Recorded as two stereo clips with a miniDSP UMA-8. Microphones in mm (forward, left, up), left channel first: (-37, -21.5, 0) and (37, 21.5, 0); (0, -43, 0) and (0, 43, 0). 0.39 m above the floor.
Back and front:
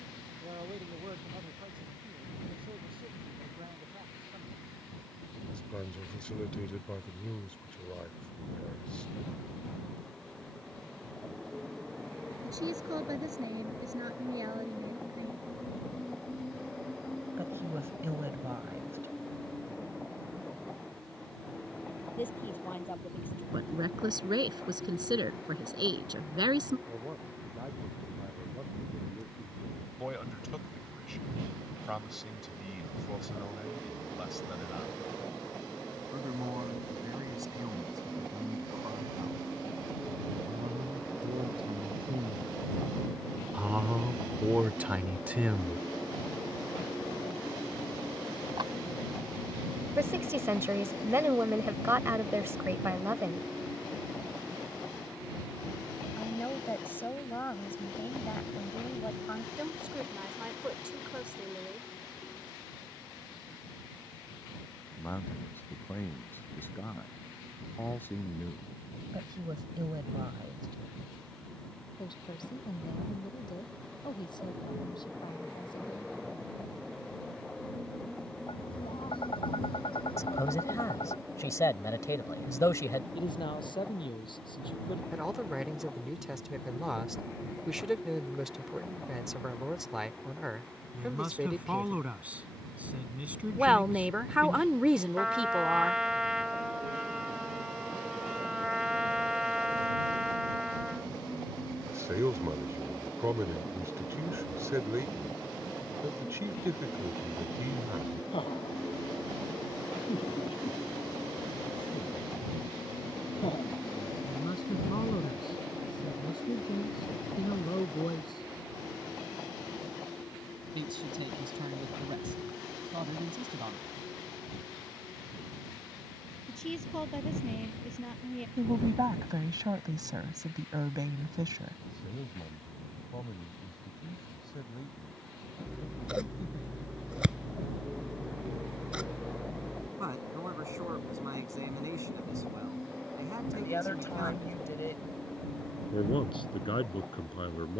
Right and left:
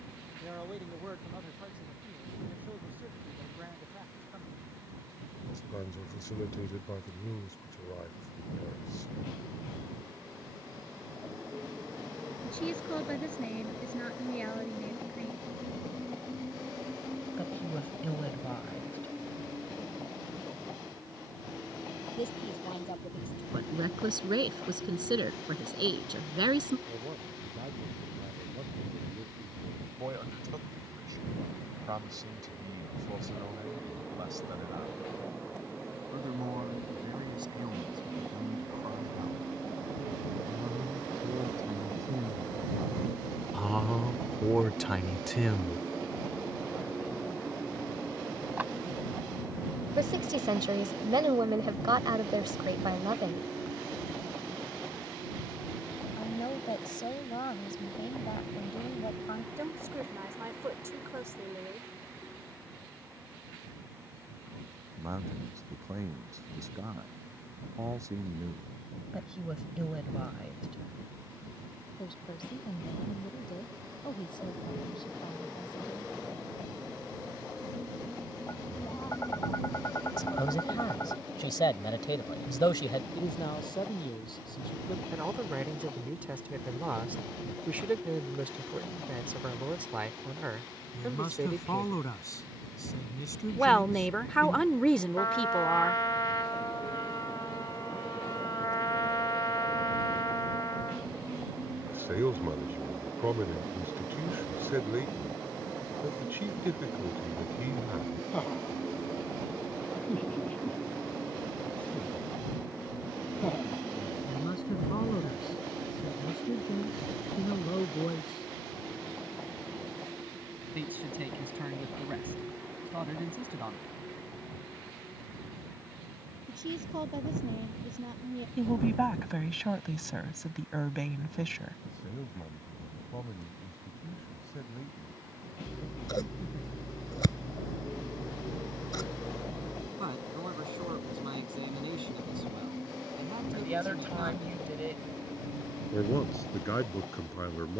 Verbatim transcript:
They are awaiting the word from other sites in the field to ensure the certainty of a grand attack this summer. These plans are facilitated by the news which arrived from Paris. The cheese called by this name is not in reality named cream. But he was ill-advised. This piece winds up with a... What reckless Rafe was considered for his age a very small... For once, the guidebook for the matter must have been a misconstrued. The boy undertook the commission, promising to be a cloisonné less than an hour. Furthermore, various ailments were beginning to cry out. Ah, poor Tiny Tim. For sixty centuries, men and women have got out of their scrape by loving. I know that so long as we gain back from doing what con- Don't scrutinize my foot too closely, Louis. The mountains, the plains, the sky, all seemed new. But he was ill-advised. There's Percy and Nan and little Dick. Oh, he's so funny, she called him pleasantly. Suppose it has, she said meditatively, as though she had... It is now seven years since you put... Had all the writings of the New Testament been lost, we should have known the most important events of our Lord's life on earth. You must have followed us, said Mister James. Well, neighbor, how unreasonable people are. The sales manager of a prominent institution said lately that the chief difficulty that he had... You must have followed us, said Mister Jenks in a low voice. Bates should take his turn with the rest. Stoddard insisted on it. The cheese called by this name is not real. He will be back very shortly, sir, said the urbane Fisher. The sales manager of a prominent institution said lately that But, however short was my examination of this well, I had taken the other time you did it. For once, the guidebook compiler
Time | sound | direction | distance
0.4 | a man speaking | 10° left | ?
5.5 | a man speaking | 80° right | ?
12.4 | a woman speaking | 15° right | ?
17.4 | a woman speaking | 25° right | ?
22.2 | a woman speaking | 80° right | ?
23.5 | a woman speaking | 60° left | ?
26.9 | a man speaking | 100° left | ?
30.0 | a man speaking | 115° left | ?
36.1 | a man speaking | 70° left | ?
40.5 | a man speaking | 40° left | ?
43.5 | a man speaking | 5° right | ?
48.6 | a clap | 20° left | ?
50.0 | a woman speaking | 85° left | ?
56.2 | a woman speaking | 90° right | ?
59.6 | a woman speaking | 95° left | ?
65.0 | a man speaking | 145° left | ?
69.1 | a woman speaking | 10° left | ?
72.0 | a woman speaking | 120° right | ?
78.5 | tapping | 145° right | ?
80.2 | a man speaking | 105° right | ?
83.2 | a man speaking | 125° right | ?
85.1 | a man speaking | 105° left | ?
90.9 | a man speaking | 45° right | ?
93.6 | a woman speaking | 30° right | ?
95.2 | a trumpet | 50° right | ?
101.9 | a man speaking | 50° left | ?
108.3 | laughter | 165° right | ?
114.2 | a man speaking | 120° right | ?
120.7 | a man speaking | 25° left | ?
126.5 | a woman speaking | 130° left | ?
128.6 | a woman speaking | straight ahead | ?
131.8 | a man speaking | 135° right | ?
135.7 | scissors | 50° right | ?
140.0 | a man speaking | 80° left | ?
143.5 | a woman speaking | 160° left | ?
145.9 | a man speaking | 140° right | ?